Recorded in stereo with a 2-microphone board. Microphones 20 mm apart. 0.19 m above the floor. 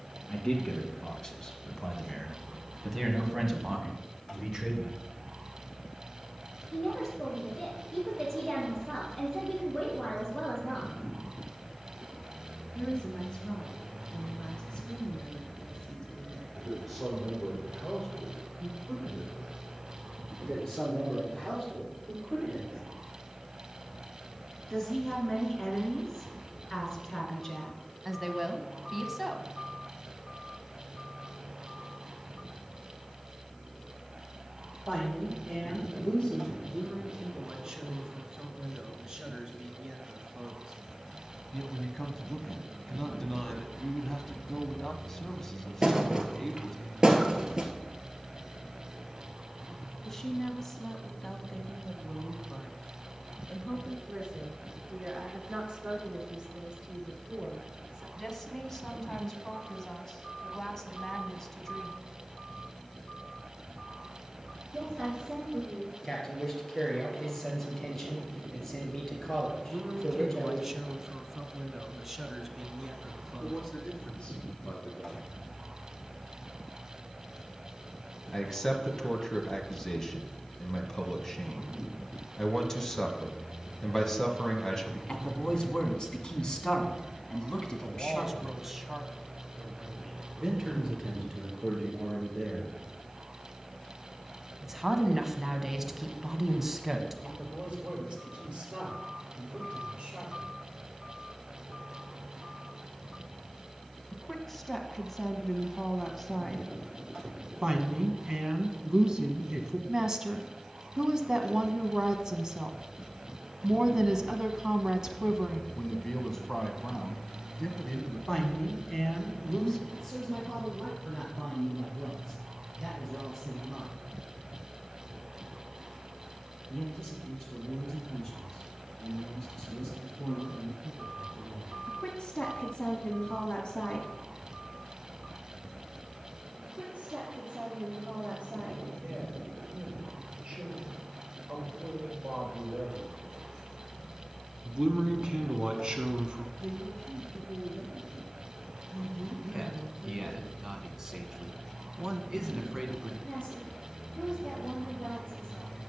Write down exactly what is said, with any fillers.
"I did go to the boxes," replied the mayor, "but they are no friends of mine. They betrayed me." "He never scolded you a bit. He put the tea down himself and said you could wait a while as well as not." "Here is a nice ride, but only lasts extremely late listening to the mayor." "If it was some member of the household who put it in there." "If it was some member of the household who put it in there." "Does he have many enemies?" asked Happy Jack. "As they will, be it so." Finally, Anne, losing her glittering candlelight showed from the front window, the shutters being yet closed. Yet when you come to look at it, you cannot deny that we would have to go without the services of someone able to handle it. But she never slept without thinking of Lily Clark. And hoping, listen, dear, I have not spoken of these things to you before. Destiny sometimes proffers us a glass of madness to drink. "Yes, I sent for you." Captain wished to carry out his son's intention and send me to college, for which I was shown from a front window, the shutters being yet unclosed. But what's the difference, my beloved? "I accept the torture of accusation and my public shame. I want to suffer, and by suffering I shall be..." At the boy's words, the king started and looked at him sharply. Rose sharp and Interns attended to the clergy already there. "It's hard enough nowadays to keep body and skirt." At the boy's words, the king started and looked at him sharply. A quick step had sounded in the hall outside. Finally, Anne, losing a foot... "Master, who is that one who writhes himself, more than his other comrades quivering?" "When the veal is fried brown, dip it into the..." Finally, Anne, losing... "It serves my father right for not buying me my gloves. That is where I'll save mine." He anticipates rewards and punishments, and remains to solicit the former and the people of the latter. A quick step had sounded in the hall outside. A quick step had sounded in the hall outside. "Yeah, yeah, children. How could Bob do everything?" Glimmering candlelight shone from... "They were capable of everything. I do..." "And," he added, nodding sagely, "one isn't afraid to..." "Master, who is that one who writes himself,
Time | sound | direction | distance
0.3 | a man speaking | 35° left (ahead or behind) | 2.5 m
6.7 | a woman speaking | 15° left (ahead or behind) | 4.5 m
12.8 | a woman speaking | 40° left (ahead or behind) | 2 m
16.5 | a man speaking | centre (ahead or behind) | 5 m
20.4 | a man speaking | 10° left (ahead or behind) | 6 m
24.7 | a woman speaking | 10° left (ahead or behind) | 2.5 m
28.1 | a woman speaking | 10° right (ahead or behind) | 1.2 m
34.9 | a woman speaking | 30° left (ahead or behind) | 6 m
36.6 | a man speaking | 30° right (ahead or behind) | 2.5 m
41.5 | a man speaking | 15° left (ahead or behind) | 1.1 m
45.8 | a thud | 35° right (ahead or behind) | 1.5 m
50.0 | a woman speaking | 10° left (ahead or behind) | 1.5 m
54.1 | a woman speaking | 40° right (ahead or behind) | 1.9 m
58.1 | a woman speaking | 15° left (ahead or behind) | 1.5 m
64.7 | a woman speaking | 10° right (ahead or behind) | 2.5 m
66.0 | a man speaking | 15° left (ahead or behind) | 3.5 m
69.6 | a man speaking | 10° right (ahead or behind) | 1.4 m
73.4 | a man speaking | 50° left (ahead or behind) | 2.5 m
78.3 | a man speaking | 20° left (ahead or behind) | 1.2 m
85.1 | a man speaking | 40° left (ahead or behind) | 1.9 m
87.8 | a man speaking | 15° right (ahead or behind) | 1.0 m
90.4 | a man speaking | 25° right (ahead or behind) | 3.5 m
94.6 | a woman speaking | 15° right (ahead or behind) | 1.1 m
97.2 | a man speaking | 50° right (ahead or behind) | 4 m
104.1 | a woman speaking | 5° left (ahead or behind) | 1.1 m
107.6 | a woman speaking | 35° right (ahead or behind) | 1.2 m
109.9 | a woman speaking | 35° right (ahead or behind) | 1.2 m
115.8 | a man speaking | 15° left (ahead or behind) | 1.0 m
118.3 | a woman speaking | 25° left (ahead or behind) | 1.7 m
119.9 | a man speaking | centre (ahead or behind) | 3.5 m
126.7 | a man speaking | 25° left (ahead or behind) | 6 m
131.9 | a woman speaking | 45° left (ahead or behind) | 1.5 m
136.6 | a woman speaking | 45° right (ahead or behind) | 3 m
138.9 | a man speaking | 50° right (ahead or behind) | 4 m
144.7 | a man speaking | 50° right (ahead or behind) | 1.5 m
146.6 | a woman speaking | 25° left (ahead or behind) | 2.5 m
149.4 | a man speaking | 25° right (ahead or behind) | 1.6 m
153.2 | a woman speaking | 35° left (ahead or behind) | 4.5 m